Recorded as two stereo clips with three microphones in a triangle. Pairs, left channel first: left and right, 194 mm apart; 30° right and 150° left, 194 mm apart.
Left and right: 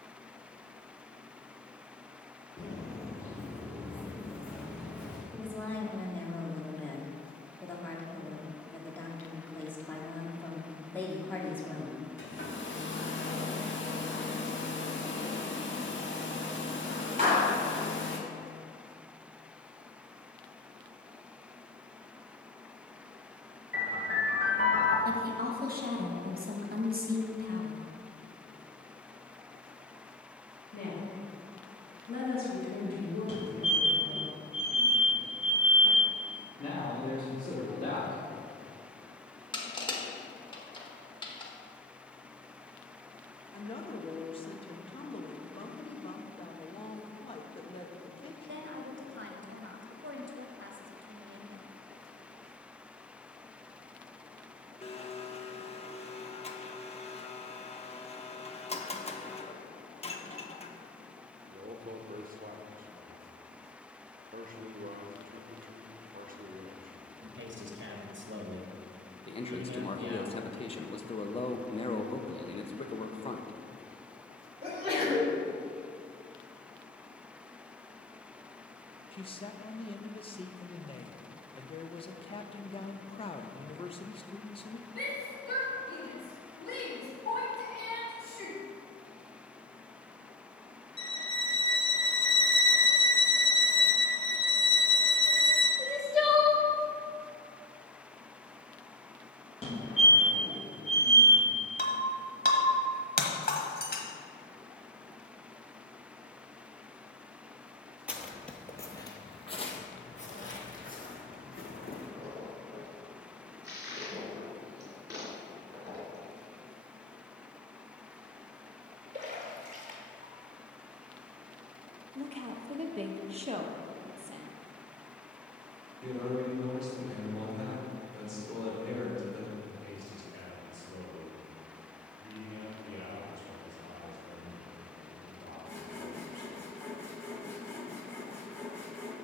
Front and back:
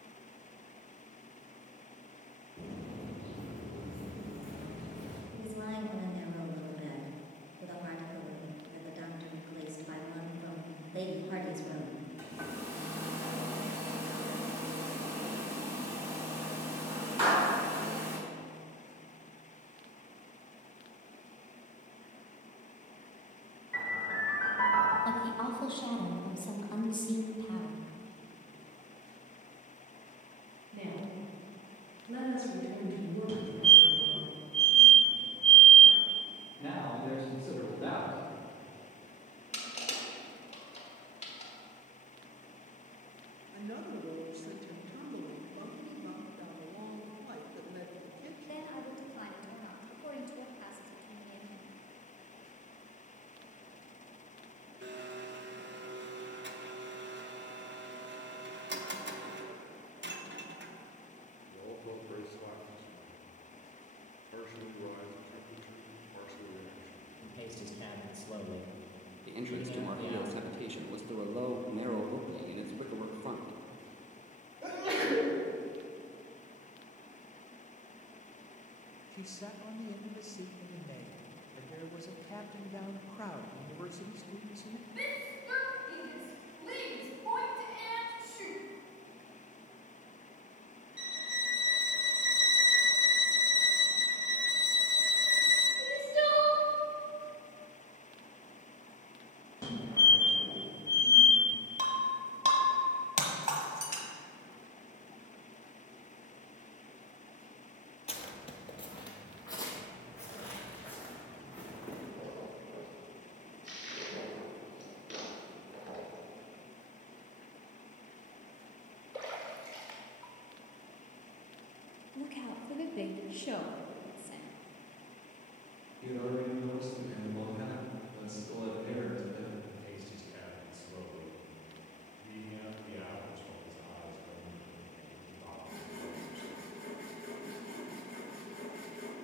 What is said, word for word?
He was lying on a narrow little bed, with a hard pillow that the doctor replaced by one from Lady Hardy's room. Like the awful shadow of some unseen power. Now, let us return to your particular. Now there's considerable doubt. Another roller sent him tumbling, bumpity bumped down a long flight that led to the kitchen. Then I will decline it or not, according to what passes between me and him. The entrance to Marquillo's habitation was through a low, narrow opening in its wickerwork front. She sat on the end of the seat in the nave, and there was a cap-and-gown crowd of university students who... Mister Edens, please point and shoot! Look out for the big show, Sam. You had already noticed the animal hat. That's the bullet air to the Hastings cabin slowly. Reading up the hours from his eyes burning.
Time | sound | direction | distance
2.6 | footsteps | 45° left | 1.0 m
5.3 | a woman speaking | 170° left | 1.6 m
12.2 | a hair dryer | 75° left | 1.2 m
17.2 | a clap | 145° right | 3 m
23.7 | a piano | 50° left | 2.5 m
25.1 | a woman speaking | 90° right | 1.2 m
30.7 | a woman speaking | 120° left | 2 m
33.3 | a fire alarm | 125° left | 1.7 m
36.6 | a man speaking | 45° left | 1.7 m
39.5 | crushing | 25° left | 1.2 m
43.5 | a woman speaking | 145° left | 0.9 m
48.5 | a woman speaking | 75° right | 0.9 m
54.8 | a blender | 145° left | 0.7 m
61.5 | a man speaking | 50° right | 0.9 m
67.2 | a man speaking | 100° right | 1.0 m
69.3 | a man speaking | 125° left | 0.6 m
74.6 | a sneeze | 150° right | 2.5 m
79.1 | a man speaking | 35° left | 0.6 m
85.0 | a shout | 60° left | 2 m
91.0 | a violin | 155° left | 1.2 m
95.8 | crying | straight ahead | 2 m
99.6 | a fire alarm | 40° left | 2 m
101.8 | breaking glass | 110° left | 1.1 m
108.1 | footsteps | 10° right | 1.0 m
112.2 | a splash | 160° right | 3 m
119.1 | a splash | 140° right | 1.5 m
122.2 | a woman speaking | 50° right | 0.7 m
126.0 | a man speaking | straight behind | 3 m
129.7 | a man speaking | 60° left | 3 m
135.7 | sawing | 10° left | 1.5 m